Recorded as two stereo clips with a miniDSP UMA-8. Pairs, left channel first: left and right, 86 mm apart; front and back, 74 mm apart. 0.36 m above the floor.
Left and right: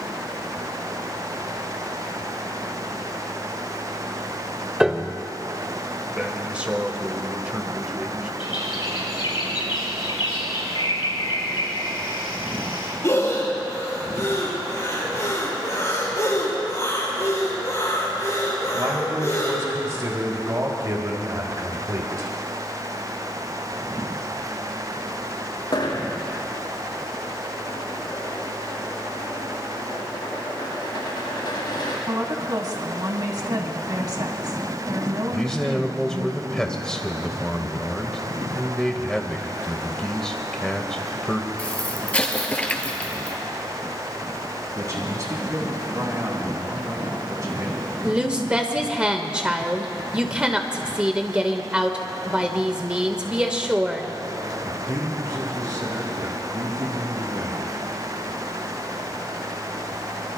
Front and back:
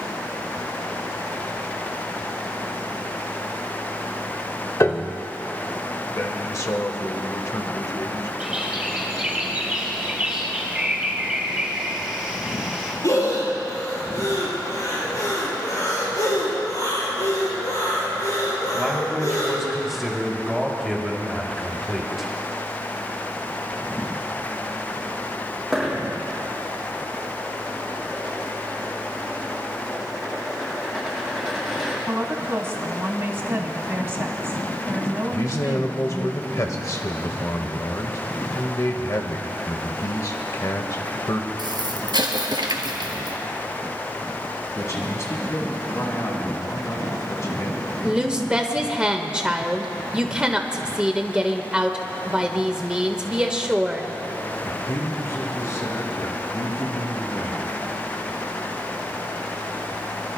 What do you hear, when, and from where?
4.8 s a piano: 15° right, 0.8 m
6.1 s a man speaking: 20° right, 1.2 m
8.4 s a bird: 100° left, 7 m
13.0 s breathing: 35° left, 6 m
18.7 s a man speaking: 95° right, 1.9 m
25.7 s a dropped coin: 85° left, 6.5 m
32.1 s a woman speaking: 125° right, 2 m
35.3 s a man speaking: 10° left, 1.4 m
41.6 s an explosion: 165° left, 1.6 m
44.7 s a man speaking: 45° right, 2.5 m
48.0 s a woman speaking: 135° right, 1.1 m
54.7 s a man speaking: 45° right, 3.5 m